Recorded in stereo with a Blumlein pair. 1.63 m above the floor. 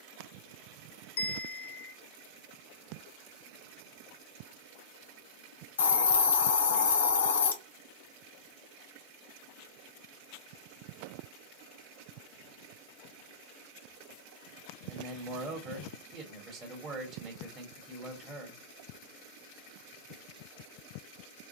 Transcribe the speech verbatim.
And moreover, he had never said a word to make her think that he loved her.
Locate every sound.
1.2 s a bell: 50° left, 0.8 m
5.8 s a hiss: 65° left, 0.9 m
14.9 s a man speaking: 20° right, 1.4 m